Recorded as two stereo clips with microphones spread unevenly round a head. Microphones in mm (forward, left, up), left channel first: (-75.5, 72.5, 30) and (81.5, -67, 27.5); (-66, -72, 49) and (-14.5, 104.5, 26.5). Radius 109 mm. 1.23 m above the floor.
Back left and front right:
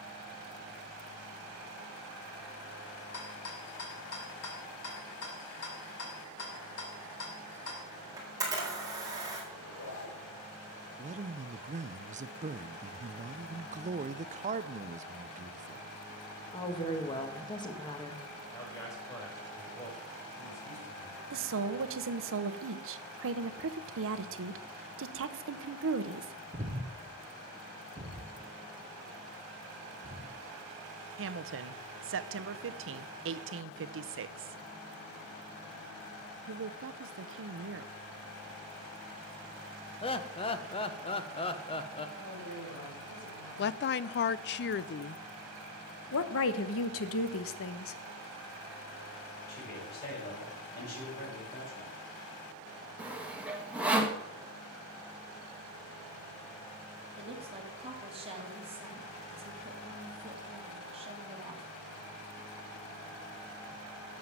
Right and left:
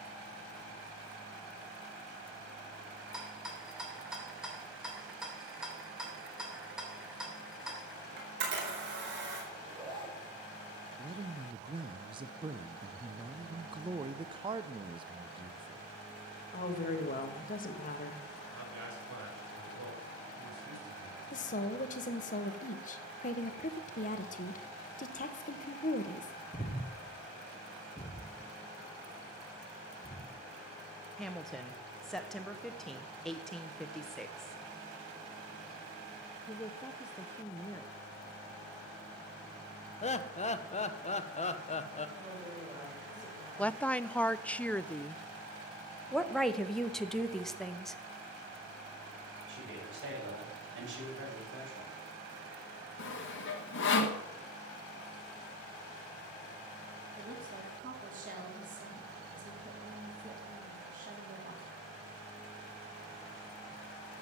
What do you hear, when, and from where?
3.0 s a rattle: 160° left, 3 m
8.2 s a camera shutter: 35° left, 4.5 m
9.5 s a zipper: 140° left, 3.5 m
11.0 s a man speaking: 15° left, 0.5 m
16.5 s a woman speaking: 150° right, 1.7 m
18.5 s a man speaking: 65° left, 6 m
21.3 s a woman speaking: 55° right, 0.9 m
26.5 s breathing: 75° right, 1.0 m
31.2 s a woman speaking: 15° right, 0.8 m
36.5 s a woman speaking: 25° right, 0.8 m
40.0 s laughter: 160° right, 1.2 m
42.2 s a woman speaking: 145° left, 5 m
43.6 s a woman speaking: 165° left, 0.5 m
46.1 s a woman speaking: 165° left, 1.0 m
49.5 s a man speaking: 80° left, 6 m
53.0 s sawing: 125° right, 1.6 m
57.2 s a woman speaking: 20° left, 2.5 m